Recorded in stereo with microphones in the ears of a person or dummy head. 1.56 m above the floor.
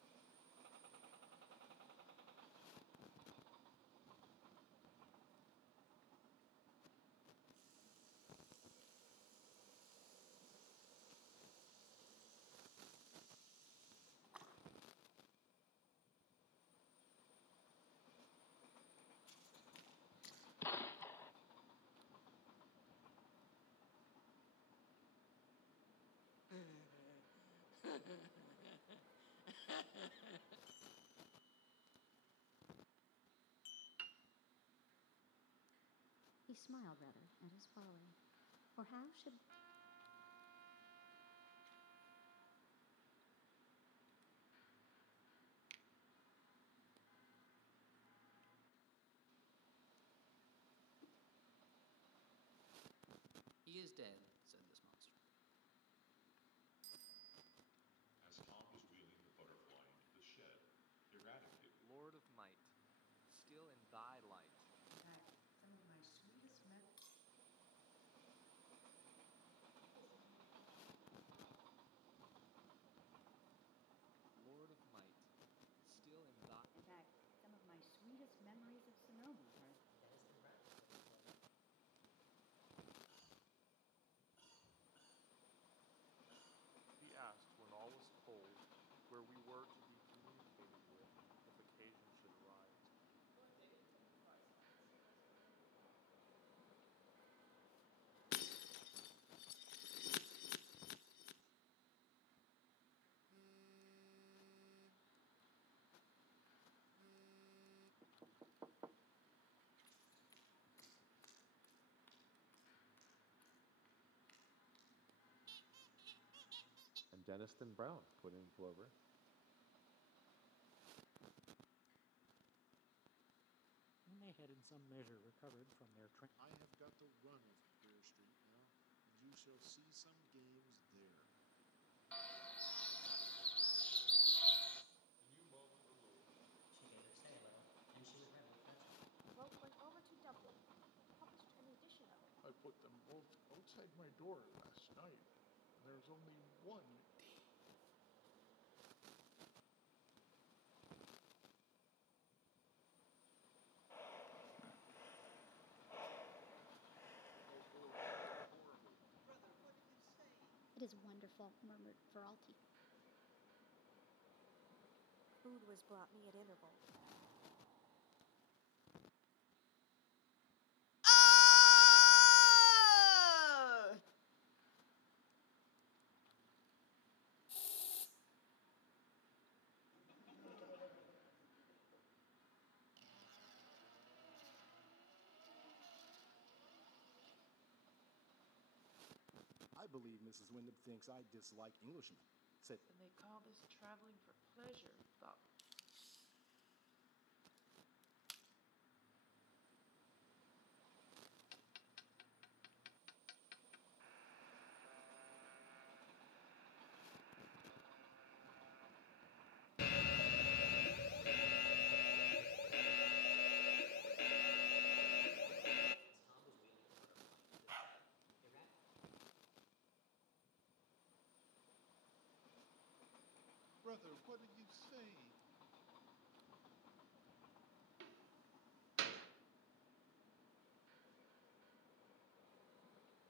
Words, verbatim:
He smiled, rather, at his folly. For how should... He is dead, said this monster. As Tom was wheeling the butterfly into the shed, Eradicate, Lord of Might, still in thy light. That some of my sweetest methods. Lord of Might, still in thy... In fact, some of my sweetest memories of Sonoma are... That is the right. He asked when all was told where we were to be communicated with if occasion should arise. And Denniston Brown, put in Clover. When they had in some measure recovered from their train. I have got to run over Bear Street now, and you shall see some games there. You moment alone. She gave her stay a little, and she was ready to touch it. Both went over to Dublin, published an edition of it. I put them both outside my door last night. There's only one. It is wonderful, murmured Ferralti. Food was brought me at intervals. I believe Missus Wyndham thinks I dislike Englishmen, said... And they call this traveling for pleasure, thought... Brother, what did you say?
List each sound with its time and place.
0.6 s a gunshot: 60° right (ahead or behind), 2.5 m
7.5 s frying: 55° right (ahead or behind), 10 m
14.2 s a splash: 10° right (ahead or behind), 4.5 m
19.3 s footsteps: 75° left (ahead or behind), 6.5 m; by 20.5 s 70° left (ahead or behind), 6 m
20.6 s a gunshot: 20° left (ahead or behind), 1.0 m
26.5 s laughter: 70° left (ahead or behind), 1.1 m
30.7 s a chime: 70° left (ahead or behind), 1.3 m
34.0 s a piano: 10° right (ahead or behind), 1.0 m
36.5 s a woman speaking: 60° left (ahead or behind), 1.0 m
39.5 s a trumpet: 50° right (ahead or behind), 3 m
45.7 s a finger snap: 35° right (ahead or behind), 0.7 m
51.0 s a whoosh: 40° left (ahead or behind), 1.2 m
53.7 s a man speaking: 70° right (ahead or behind), 1.5 m
56.8 s a bicycle bell: 80° right, 5 m
58.2 s a man speaking: 50° left (ahead or behind), 7.5 m
61.8 s a man speaking: 10° right (ahead or behind), 0.7 m
64.9 s a woman speaking: 70° left (ahead or behind), 9 m
67.0 s breaking glass: 20° left (ahead or behind), 9 m
69.9 s a woman speaking: 75° right (ahead or behind), 8.5 m
74.3 s a man speaking: 30° right (ahead or behind), 0.9 m
76.7 s a woman speaking: 10° left (ahead or behind), 2.5 m
79.9 s a man speaking: 50° left (ahead or behind), 6.5 m
83.1 s a cough: 5° left (ahead or behind), 10 m
87.0 s a man speaking: 25° right (ahead or behind), 0.9 m
93.3 s a woman speaking: 40° right (ahead or behind), 9 m
98.3 s breaking glass: 50° left (ahead or behind), 1.0 m
103.3 s a phone buzzing: 50° right (ahead or behind), 0.9 m
108.0 s knocking: 15° right (ahead or behind), 0.7 m
109.9 s footsteps: 20° left (ahead or behind), 7.5 m; by 114.8 s 5° left (ahead or behind), 9 m
115.5 s a squeak: 20° right (ahead or behind), 1.1 m
117.1 s a man speaking: 30° right (ahead or behind), 0.6 m
124.1 s a man speaking: 10° left (ahead or behind), 0.9 m
126.4 s a man speaking: 80° right, 1.5 m
132.1 s a bird: 10° left (ahead or behind), 1.4 m
135.2 s a man speaking: centre (ahead or behind), 6.5 m
136.7 s a man speaking: 85° left, 6 m
139.3 s a woman speaking: 30° right (ahead or behind), 2.5 m
142.4 s a man speaking: 35° left (ahead or behind), 2.0 m
147.2 s whispering: 55° right (ahead or behind), 4 m
153.9 s breathing: 10° left (ahead or behind), 1.1 m
157.5 s a man speaking: 70° left (ahead or behind), 1.2 m
159.3 s a man speaking: 50° right (ahead or behind), 6.5 m
160.8 s a woman speaking: 30° left (ahead or behind), 0.7 m
165.4 s a woman speaking: 30° right (ahead or behind), 0.6 m
166.9 s an explosion: 25° right (ahead or behind), 2.0 m
171.0 s a scream: 70° left (ahead or behind), 0.6 m
177.5 s a hiss: 35° left (ahead or behind), 1.6 m
179.9 s laughter: 50° left (ahead or behind), 3 m
183.0 s a zipper: 70° right (ahead or behind), 7.5 m
189.8 s a man speaking: 20° right (ahead or behind), 0.9 m
192.9 s a woman speaking: 10° right (ahead or behind), 2.5 m
195.6 s tape being pulled: centre (ahead or behind), 1.2 m
201.5 s ticking: 50° left (ahead or behind), 0.8 m
204.0 s a buzzer: 65° right (ahead or behind), 2.5 m
209.8 s an alarm: 55° left (ahead or behind), 1.3 m
216.1 s a man speaking: 45° left (ahead or behind), 6.5 m
217.7 s a dog barking: 15° right (ahead or behind), 3.5 m
223.8 s a man speaking: 40° right (ahead or behind), 1.8 m
228.0 s a door slam: 65° right (ahead or behind), 2.5 m